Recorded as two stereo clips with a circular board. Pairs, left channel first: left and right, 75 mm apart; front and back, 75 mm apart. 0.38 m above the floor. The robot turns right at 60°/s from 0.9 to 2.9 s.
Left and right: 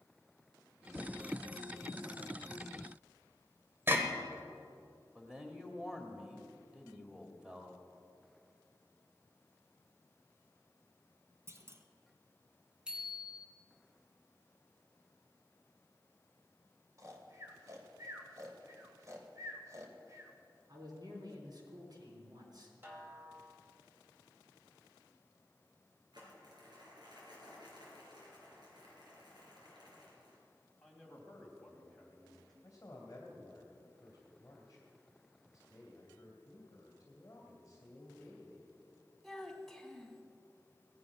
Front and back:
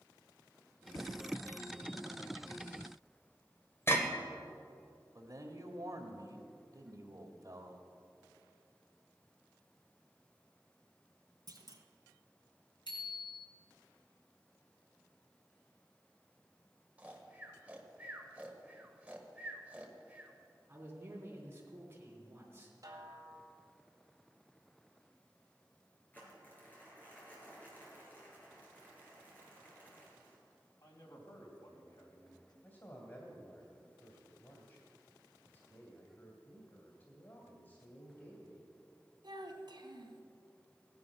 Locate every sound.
0.9 s knocking: 160° right, 1.4 m; by 4.1 s 40° right, 1.4 m
5.2 s a man speaking: 170° right, 2 m
11.5 s a clunk: 145° right, 1.1 m
12.9 s a bicycle bell: 15° right, 3 m
17.0 s snoring: 115° right, 1.6 m
20.7 s a man speaking: 120° right, 3.5 m
22.8 s a snare drum: 150° right, 2 m
26.1 s crumpling: 65° right, 4.5 m
30.8 s a man speaking: 5° left, 3 m
32.6 s a man speaking: 40° left, 2.5 m
39.2 s a child speaking: 175° left, 1.6 m